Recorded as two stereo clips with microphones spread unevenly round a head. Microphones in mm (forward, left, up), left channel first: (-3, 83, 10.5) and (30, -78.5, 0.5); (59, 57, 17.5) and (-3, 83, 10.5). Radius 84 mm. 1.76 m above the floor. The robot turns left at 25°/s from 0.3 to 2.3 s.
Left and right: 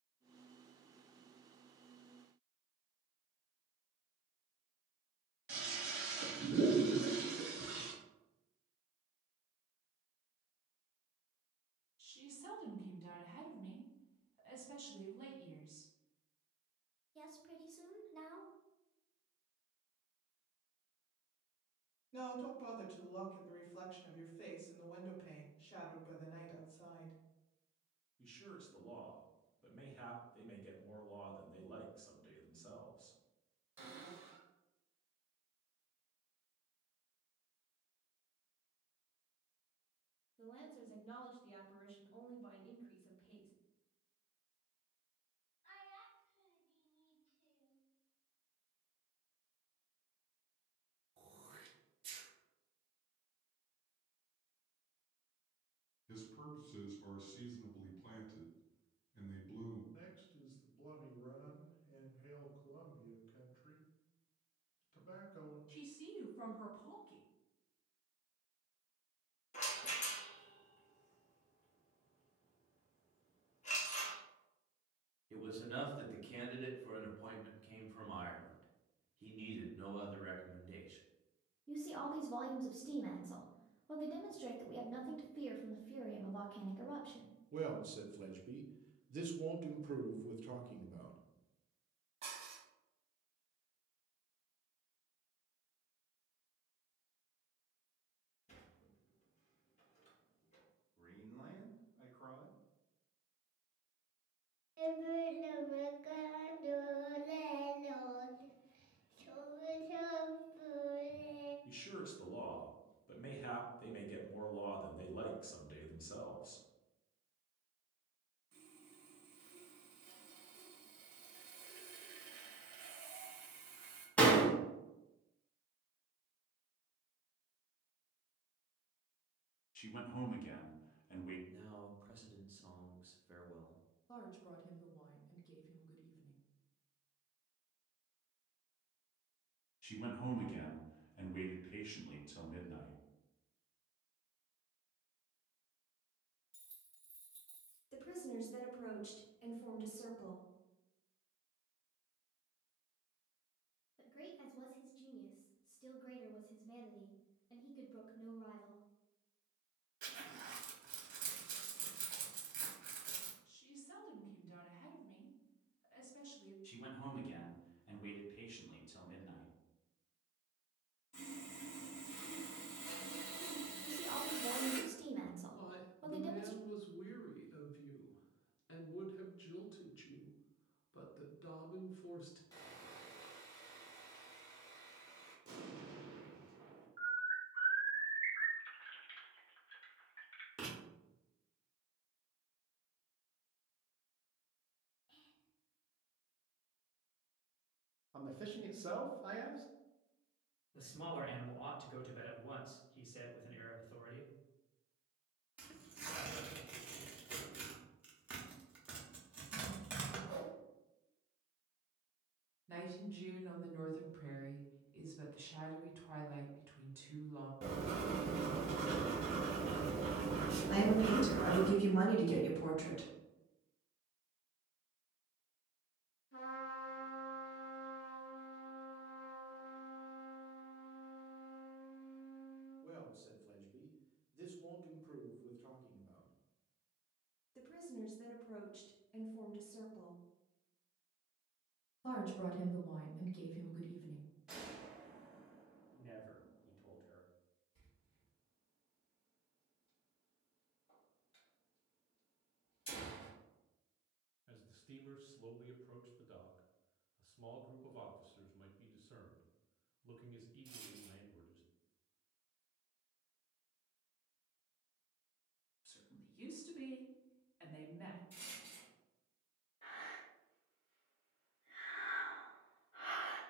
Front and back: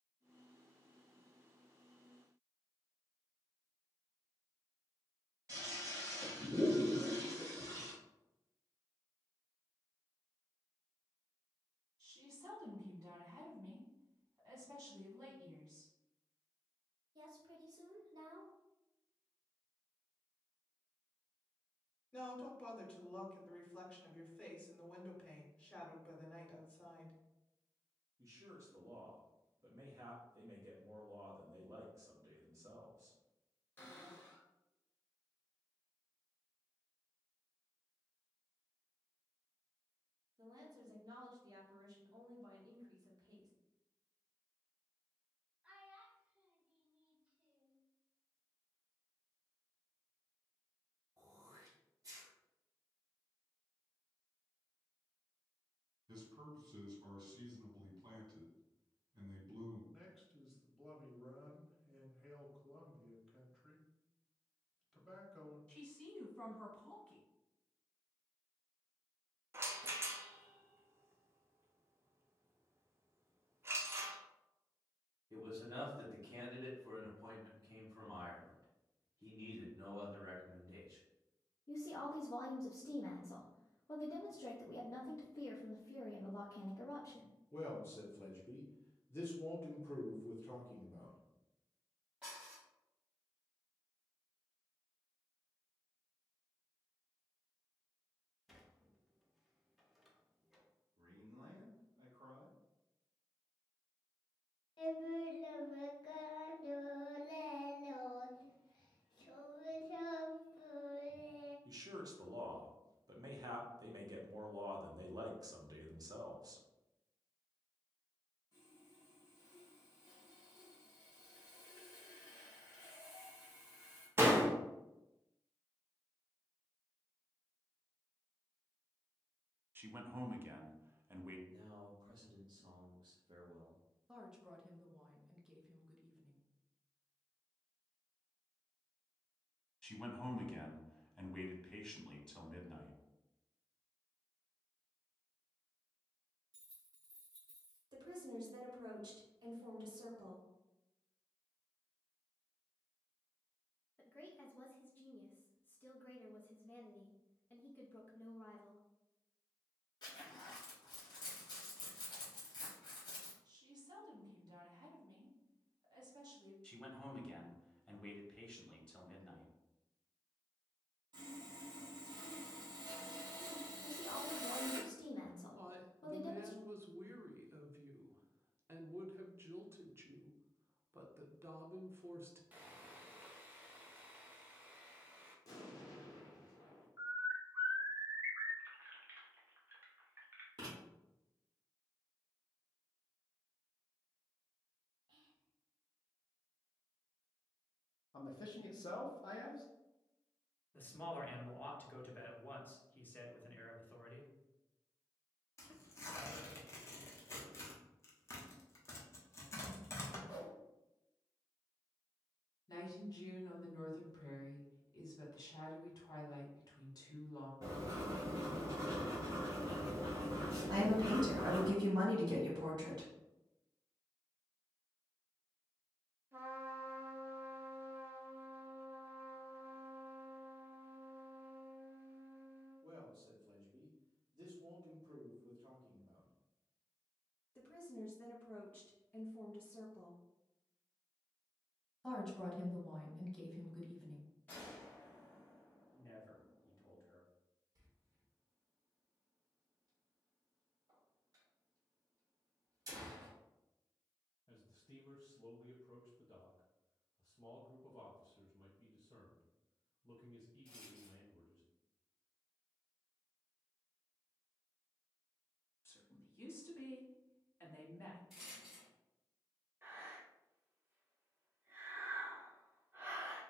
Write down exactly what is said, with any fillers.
She seldom came down ahead of me, especially of late years. Yes, pretty soon now. No, don't bother to look at the reflection of your face in the window pane, shadowed by the night outside. Be sure it's the law, but mayhap they may get more law than they like some day themselves. The Lancers acknowledged the apparition only by an increase of pace. I actually need to. His purposes are seasonably planted, and they bloom. Next is the Bloody Run and Hail Columbia country. Tobacco. She see you from her palki. It was enough that the candidate for an appointment came from Ireland. He needed no other recommendation. You see all these volumes of steam, Ansel. Well, they demonstrate that we have nothing to fear from the fury of a volcanic eruption. Well, said Fledgeby, this won't improve with talking about. Greenland? I cried. Be sure it's the law, but mayhap they may get more law than they like some day themselves. She went home again, and we... Now, precedent songs, farewell. Large brought him the wine and gave him good evening. She went home again and waited patiently till midnight. The prisoners then approached and formed a circle. But great as was his genius, still greater was his vanity, and he could brook no rival. She seldom came down ahead of me, especially... She went home again and waited patiently till midnight. You see all the volumes of steam, Ansel. Why, well, the man demonst- was weary of you, and would have jilted you, but the Dobbin forced... On the fishing itself, I asked? The smaller animal ought to go to bed at once, he said with an air of authority. Night in June on the northern prairie is but the shadowy twilight between two long... I am a painter. I will give you money to get your portrait. Well, said Fledgeby, this won't improve with talking about. The prisoners then approached and formed a circle. Large brought him the wine and gave him good evening. Never, he told her. As the steamer slowly approached the dock, a small group of officers might be discerned, looking as eagerly landward as certainly used to be, and they met.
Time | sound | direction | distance
5.5 | a toilet flushing | 160° right | 1.9 m
12.0 | a woman speaking | 140° right | 1.3 m
17.1 | a woman speaking | 175° right | 0.6 m
22.1 | a woman speaking | 45° left | 1.2 m
28.2 | a man speaking | straight behind | 0.8 m
33.8 | a cupboard door | 5° right | 1.6 m
40.4 | a woman speaking | 150° left | 0.9 m
45.6 | a child speaking | 85° left | 1.2 m
51.2 | throat clearing | 140° right | 0.6 m
56.1 | a man speaking | 155° left | 1.5 m
59.9 | a man speaking | 70° left | 1.2 m
65.7 | a woman speaking | 55° left | 1.5 m
69.5 | a rattle | 115° left | 0.6 m
75.3 | a man speaking | 130° right | 1.2 m
81.7 | a woman speaking | 20° left | 0.6 m
87.5 | a man speaking | 60° right | 0.6 m
92.2 | dishes clattering | 120° right | 1.2 m
98.5 | a sliding door | 65° left | 0.8 m
101.0 | a man speaking | 160° left | 0.7 m
104.8 | singing | 35° right | 0.7 m
111.7 | a man speaking | 135° left | 0.7 m
118.5 | sawing | 65° right | 0.7 m
124.2 | a door slam | 165° left | 0.5 m
129.8 | a man speaking | 105° left | 0.5 m
131.5 | a man speaking | 160° right | 0.5 m
134.1 | a woman speaking | 75° left | 0.6 m
139.8 | a man speaking | 55° left | 1.4 m
146.5 | keys jangling | 175° right | 1.4 m
147.9 | a woman speaking | 155° left | 1.2 m
154.0 | a woman speaking | 35° left | 0.6 m
160.0 | a zipper | 40° right | 0.8 m
163.4 | a woman speaking | 145° left | 1.2 m
166.6 | a man speaking | 55° left | 1.3 m
171.1 | sawing | 155° left | 1.1 m
173.8 | a woman speaking | 25° right | 0.7 m
175.5 | a woman speaking | 100° left | 0.7 m
182.5 | sawing | 115° left | 0.6 m
185.4 | an explosion | 10° right | 0.9 m
187.0 | a bird | 140° right | 1.9 m
188.6 | keys jangling | 125° left | 0.7 m
190.6 | writing | 165° right | 1.1 m
195.1 | whispering | 165° left | 0.7 m
198.1 | a man speaking | 15° right | 0.5 m
200.7 | a man speaking | 40° left | 0.9 m
205.6 | tearing paper | 5° left | 0.8 m
210.3 | a whoosh | 15° right | 1.7 m
212.7 | a woman speaking | straight ahead | 1.2 m
217.6 | writing | 135° right | 0.8 m
220.7 | a woman speaking | 155° left | 1.5 m
226.3 | a trumpet | 95° left | 0.7 m
232.8 | a man speaking | 155° right | 0.9 m
237.6 | a woman speaking | 25° left | 0.6 m
242.0 | a woman speaking | 55° left | 1.5 m
244.5 | a gunshot | 10° left | 1.1 m
245.9 | a man speaking | 10° left | 1.2 m
247.8 | a door slam | 150° left | 1.2 m
254.5 | a man speaking | 95° right | 0.7 m
260.6 | a rattle | 55° right | 0.5 m
265.9 | a woman speaking | 25° left | 1.2 m
268.3 | a rattle | 55° left | 1.5 m
269.8 | breathing | 120° left | 1.1 m